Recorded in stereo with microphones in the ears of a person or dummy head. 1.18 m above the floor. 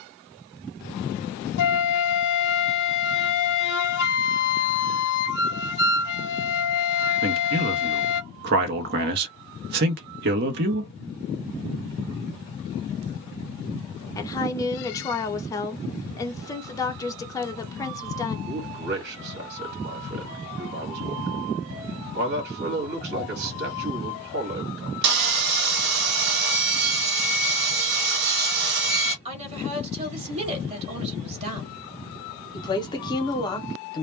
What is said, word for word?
Think ill of you, cried Old Grannis. Think ill of you? At high noon a trial was held, and since the doctors declared that the prince was done... Good gracious, I said to my friend, whom I was walking. Why, that fellow looks like a statue of Apollo come. I never heard till this minute that Oniton was down. He placed the key in the lock,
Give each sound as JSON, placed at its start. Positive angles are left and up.
{"t": 1.6, "sound": "a flute", "side_deg": 55, "distance_m": 0.8}
{"t": 7.2, "sound": "a man speaking", "side_deg": -50, "distance_m": 0.6}
{"t": 14.2, "sound": "a woman speaking", "side_deg": 15, "distance_m": 0.5}
{"t": 18.5, "sound": "a man speaking", "side_deg": -55, "distance_m": 1.2}
{"t": 25.0, "sound": "sawing", "side_deg": -55, "distance_m": 1.2}
{"t": 29.2, "sound": "a woman speaking", "side_deg": -30, "distance_m": 1.4}
{"t": 32.5, "sound": "a woman speaking", "side_deg": 25, "distance_m": 0.7}